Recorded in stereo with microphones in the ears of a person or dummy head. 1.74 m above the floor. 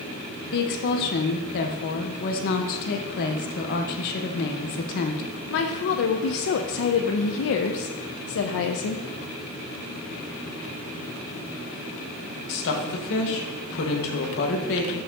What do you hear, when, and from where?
0.5 s a woman speaking: 60° left (ahead or behind), 1.1 m
5.5 s a woman speaking: 70° left (ahead or behind), 0.6 m
12.5 s a woman speaking: 65° left (ahead or behind), 1.5 m